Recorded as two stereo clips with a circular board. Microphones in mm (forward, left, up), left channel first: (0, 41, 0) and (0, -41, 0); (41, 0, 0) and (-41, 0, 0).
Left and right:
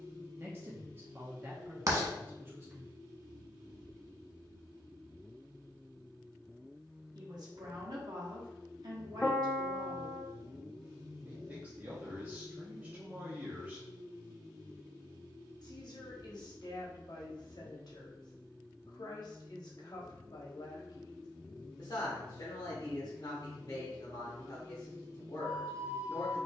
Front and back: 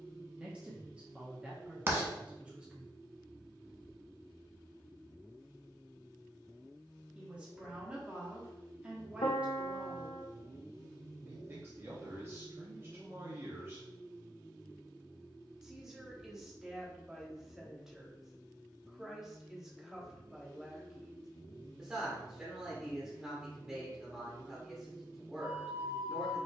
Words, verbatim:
Next to these followed that part of the palace which was complete. He was brown above and white below. Methinks the other is strange to my ears. Caesar is stabbed by the senators. Christ is cuffed by lackeys. Besides, general ideas cannot be conveyed to the mind without the assistance of words, nor can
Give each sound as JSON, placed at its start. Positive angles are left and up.
{"t": 0.4, "sound": "a man speaking", "azimuth_deg": -115, "distance_m": 0.7}
{"t": 1.9, "sound": "writing", "azimuth_deg": -125, "distance_m": 0.9}
{"t": 7.2, "sound": "a woman speaking", "azimuth_deg": -105, "distance_m": 1.0}
{"t": 9.2, "sound": "a piano", "azimuth_deg": 15, "distance_m": 0.5}
{"t": 11.2, "sound": "a man speaking", "azimuth_deg": -140, "distance_m": 0.7}
{"t": 15.6, "sound": "a woman speaking", "azimuth_deg": 95, "distance_m": 0.9}
{"t": 21.8, "sound": "a man speaking", "azimuth_deg": 100, "distance_m": 0.9}
{"t": 25.4, "sound": "a flute", "azimuth_deg": -135, "distance_m": 0.7}